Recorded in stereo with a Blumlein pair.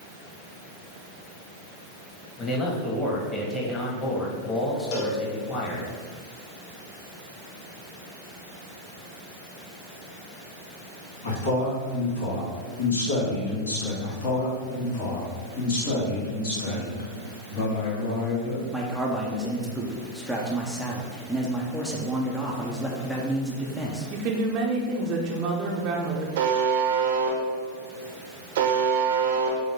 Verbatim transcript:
When they left the wharf, they had taken on board all the stores they required. Ancora un po', un study and study, ancora un po', un study and study. My carbine was in its boot, strapped to my saddle, and as my horse had wandered off, I was left without means of defense. You can do many things that your mother and grandmother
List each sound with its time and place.
2.4 s a man speaking: 25° left, 2 m
4.9 s a cowbell: 45° left, 1.1 m
11.2 s a man speaking: 60° left, 2.5 m
14.0 s a man speaking: 45° left, 2 m
18.7 s a man speaking: 5° left, 0.9 m
24.1 s a woman speaking: 40° right, 0.9 m
26.4 s a buzzer: 55° right, 1.0 m